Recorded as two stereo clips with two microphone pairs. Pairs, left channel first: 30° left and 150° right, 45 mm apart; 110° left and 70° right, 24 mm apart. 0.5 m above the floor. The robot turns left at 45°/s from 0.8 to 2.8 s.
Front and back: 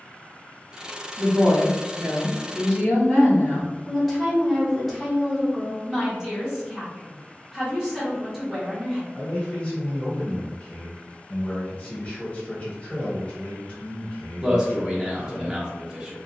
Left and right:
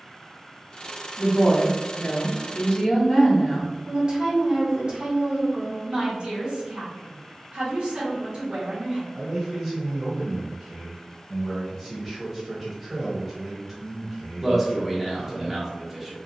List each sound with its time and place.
1.2 s a woman speaking: 160° left, 1.0 m; by 3.7 s 85° left, 1.0 m
3.9 s a woman speaking: 55° right, 1.2 m
5.9 s a woman speaking: 75° right, 1.0 m
9.1 s a man speaking: straight ahead, 1.3 m
14.4 s a man speaking: 110° right, 0.9 m